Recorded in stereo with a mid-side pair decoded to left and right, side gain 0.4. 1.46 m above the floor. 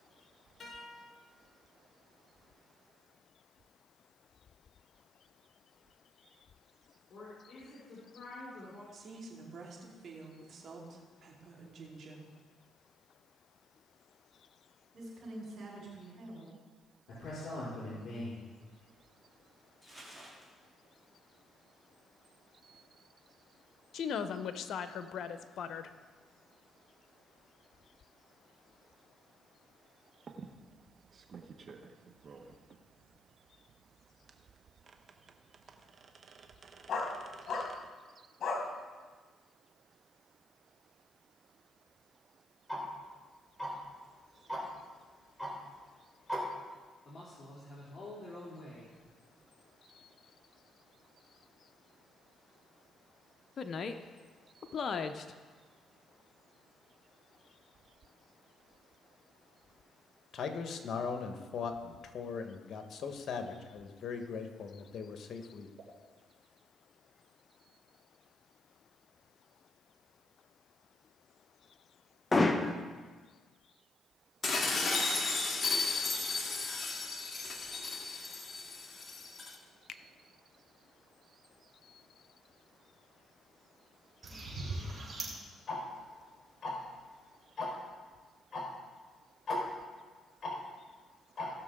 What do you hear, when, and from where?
0.6 s a guitar: 35° left, 6 m
7.1 s a woman speaking: 55° left, 5.5 m
8.9 s a woman speaking: 60° right, 3 m
14.9 s a woman speaking: 65° right, 6 m
17.1 s a man speaking: 55° left, 5.5 m
19.8 s crumpling: 15° right, 3.5 m
23.9 s a woman speaking: 65° left, 0.9 m
30.3 s a squeak: 55° right, 1.1 m
36.9 s a dog barking: 50° left, 3.5 m
42.7 s ticking: straight ahead, 4 m
47.0 s a man speaking: 20° left, 3.5 m
53.6 s a woman speaking: 45° left, 0.7 m
60.3 s a man speaking: 55° left, 1.5 m
65.8 s a pop: 60° right, 6 m
72.3 s hammering: 20° left, 1.1 m
74.4 s dishes clattering: 30° left, 2 m
79.9 s a finger snap: 55° left, 0.6 m
84.2 s a bird: 40° right, 5.5 m
85.7 s ticking: 40° left, 4.5 m